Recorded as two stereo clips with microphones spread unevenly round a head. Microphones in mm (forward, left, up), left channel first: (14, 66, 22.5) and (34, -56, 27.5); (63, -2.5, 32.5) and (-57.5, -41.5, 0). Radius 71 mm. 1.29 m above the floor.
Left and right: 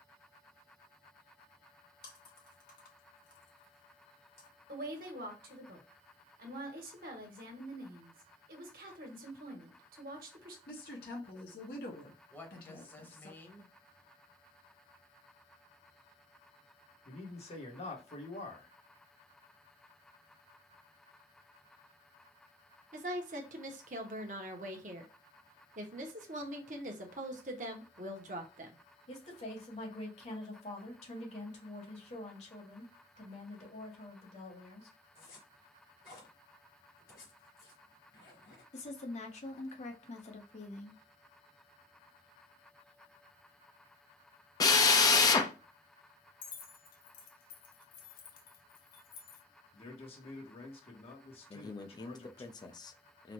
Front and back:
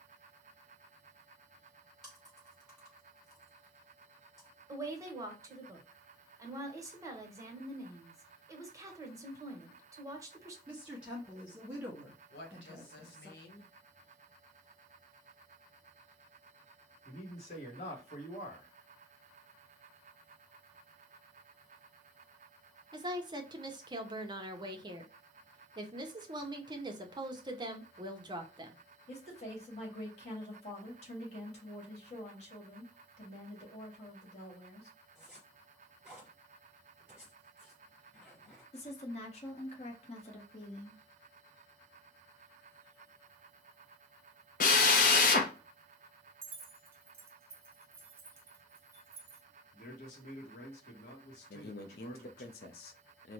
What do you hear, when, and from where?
2.0 s chewing: 105° left, 1.8 m
4.7 s a woman speaking: 100° right, 1.2 m
10.7 s a woman speaking: 115° left, 1.6 m
12.3 s a woman speaking: 25° left, 1.1 m
17.1 s a man speaking: 65° left, 1.4 m
22.9 s a woman speaking: 110° right, 0.7 m
29.1 s a woman speaking: 65° left, 1.8 m
35.1 s a zipper: 105° left, 2.5 m
38.7 s a woman speaking: 65° left, 0.9 m
44.6 s a drill: 40° left, 0.6 m
46.4 s keys jangling: 115° left, 0.7 m
49.7 s a man speaking: 55° left, 1.0 m
51.5 s a man speaking: 40° left, 0.6 m